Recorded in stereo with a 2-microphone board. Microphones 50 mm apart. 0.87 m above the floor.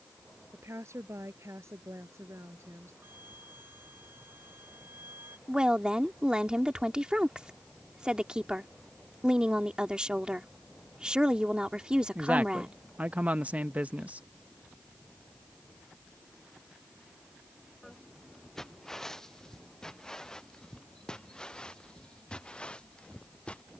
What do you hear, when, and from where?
0.5 s a woman speaking: 80° right
3.0 s a flute: 50° right (ahead or behind)
5.5 s a woman speaking: 20° right (ahead or behind)
12.2 s a woman speaking: 35° right (ahead or behind)
17.8 s footsteps: 5° left (ahead or behind); by 23.6 s 25° left (ahead or behind)